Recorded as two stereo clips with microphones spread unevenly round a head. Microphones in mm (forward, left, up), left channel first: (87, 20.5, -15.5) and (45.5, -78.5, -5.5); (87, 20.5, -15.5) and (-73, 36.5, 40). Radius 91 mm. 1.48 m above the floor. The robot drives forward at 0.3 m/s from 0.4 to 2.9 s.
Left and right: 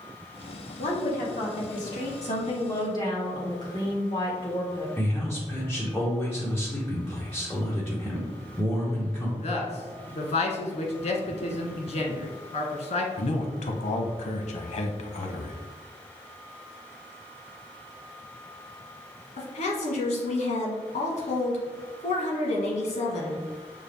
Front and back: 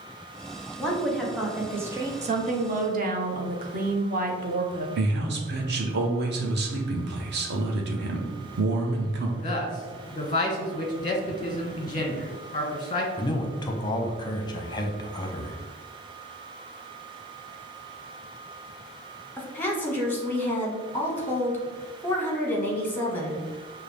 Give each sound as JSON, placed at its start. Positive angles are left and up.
{"t": 0.8, "sound": "a woman speaking", "azimuth_deg": 75, "distance_m": 0.9}
{"t": 2.2, "sound": "a woman speaking", "azimuth_deg": 120, "distance_m": 0.7}
{"t": 5.0, "sound": "a man speaking", "azimuth_deg": 150, "distance_m": 0.9}
{"t": 9.4, "sound": "a man speaking", "azimuth_deg": 65, "distance_m": 1.0}
{"t": 13.2, "sound": "a man speaking", "azimuth_deg": 65, "distance_m": 0.7}
{"t": 19.4, "sound": "a woman speaking", "azimuth_deg": 75, "distance_m": 1.2}